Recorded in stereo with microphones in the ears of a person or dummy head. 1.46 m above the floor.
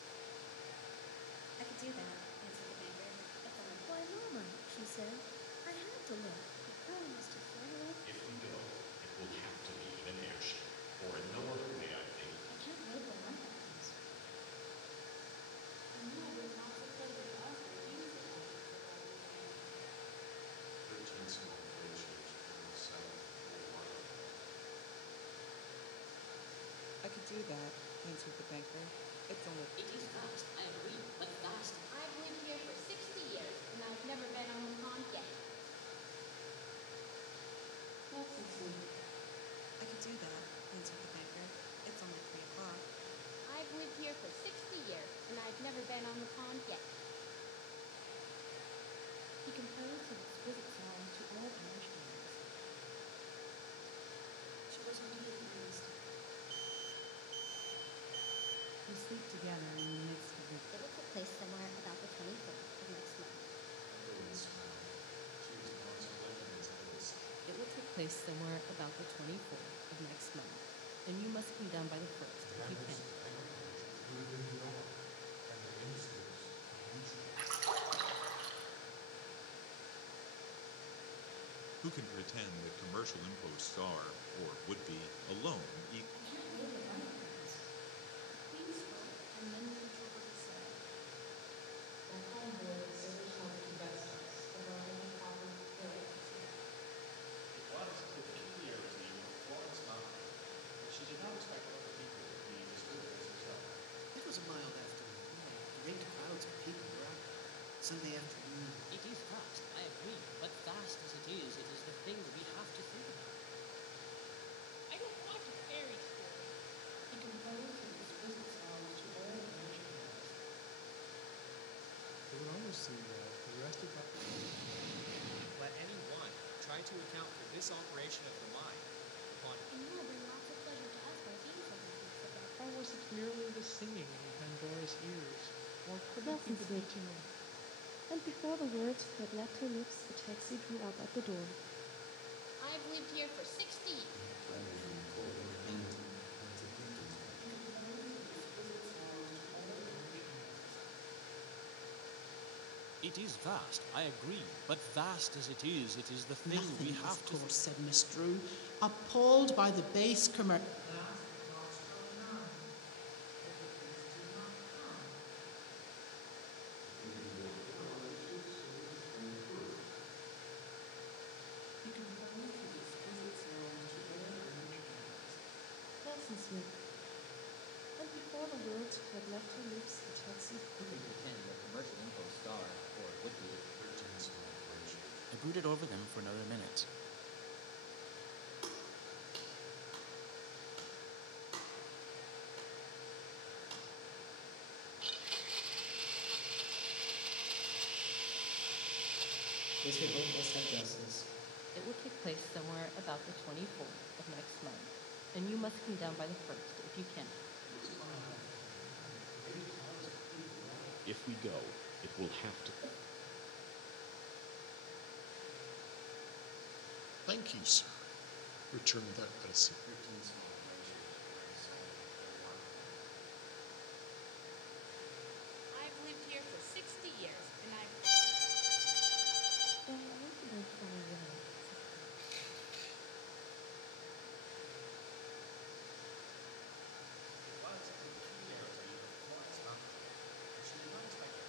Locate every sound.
1.6 s a woman speaking: 55° left (ahead or behind), 3 m; by 3.8 s 25° left (ahead or behind), 4.5 m
3.9 s a woman speaking: 45° left (ahead or behind), 1.4 m
6.7 s a woman speaking: 40° left (ahead or behind), 1.2 m
8.1 s a man speaking: 50° left (ahead or behind), 6.5 m
12.5 s a woman speaking: 45° left (ahead or behind), 3.5 m
15.9 s a woman speaking: 35° right (ahead or behind), 5 m
20.9 s a man speaking: 70° left (ahead or behind), 5 m
27.0 s a woman speaking: 30° left (ahead or behind), 0.8 m
29.8 s a man speaking: 70° left (ahead or behind), 3.5 m
31.9 s a woman speaking: centre (ahead or behind), 4 m
38.1 s a woman speaking: centre (ahead or behind), 3.5 m
39.8 s a woman speaking: 90° left, 1.6 m
43.5 s a woman speaking: 15° left (ahead or behind), 0.7 m
49.5 s a woman speaking: 45° right (ahead or behind), 1.7 m
54.7 s a woman speaking: 60° right (ahead or behind), 3.5 m
56.5 s an alarm: 85° right, 4 m
58.9 s a woman speaking: 70° right (ahead or behind), 1.0 m
60.7 s a woman speaking: 15° left (ahead or behind), 1.9 m
63.9 s a man speaking: 85° right, 4 m
67.5 s a woman speaking: 50° right (ahead or behind), 1.1 m
72.4 s a man speaking: 40° right (ahead or behind), 9 m
77.4 s a splash: 65° right (ahead or behind), 4.5 m
81.8 s a man speaking: 85° left, 0.8 m
86.1 s a woman speaking: 45° right (ahead or behind), 9 m
88.3 s a woman speaking: 45° right (ahead or behind), 2.5 m
92.1 s a woman speaking: 5° left (ahead or behind), 6.5 m
97.5 s a man speaking: 35° right (ahead or behind), 8.5 m
104.2 s a man speaking: 75° right (ahead or behind), 2 m
108.9 s a man speaking: 60° left (ahead or behind), 1.3 m
114.9 s a woman speaking: 35° left (ahead or behind), 1.6 m
117.1 s a woman speaking: 35° right (ahead or behind), 3.5 m
122.3 s a man speaking: 55° left (ahead or behind), 1.7 m
124.1 s an explosion: 50° right (ahead or behind), 2.5 m
125.6 s a man speaking: 70° right (ahead or behind), 1.9 m
129.7 s a woman speaking: 40° right (ahead or behind), 1.9 m
132.6 s a woman speaking: 5° right (ahead or behind), 0.9 m
136.2 s a woman speaking: 10° left (ahead or behind), 0.6 m
142.6 s a woman speaking: 25° left (ahead or behind), 2 m
144.1 s a man speaking: 75° left (ahead or behind), 5 m
147.4 s a woman speaking: 55° right (ahead or behind), 9 m
153.0 s a man speaking: 70° right (ahead or behind), 0.5 m
156.4 s a woman speaking: 80° left, 1.2 m
160.7 s a woman speaking: 90° left, 8.5 m
166.9 s a man speaking: 55° left (ahead or behind), 5.5 m
171.8 s a woman speaking: 60° left (ahead or behind), 3.5 m
176.0 s a woman speaking: 15° left (ahead or behind), 1.7 m
180.8 s a man speaking: 20° left (ahead or behind), 2.5 m
183.8 s a man speaking: 85° right, 4 m
185.3 s a man speaking: 65° right (ahead or behind), 0.5 m
188.6 s a clap: 30° right (ahead or behind), 4 m
195.0 s a blender: 5° right (ahead or behind), 0.7 m
199.8 s a man speaking: 50° left (ahead or behind), 2.5 m
201.8 s a woman speaking: 5° left (ahead or behind), 1.3 m
207.6 s a man speaking: 25° left (ahead or behind), 8 m
211.1 s a man speaking: 35° right (ahead or behind), 0.7 m
212.8 s a whoosh: 30° right (ahead or behind), 1.0 m
217.3 s a man speaking: 80° left, 1.0 m
219.8 s a man speaking: 80° right, 3 m
225.7 s a woman speaking: 45° right (ahead or behind), 1.6 m
228.0 s a violin: 70° left (ahead or behind), 1.4 m
229.9 s a woman speaking: 30° left (ahead or behind), 1.0 m
232.2 s a camera shutter: 20° left (ahead or behind), 6 m
237.4 s a man speaking: 70° right (ahead or behind), 7 m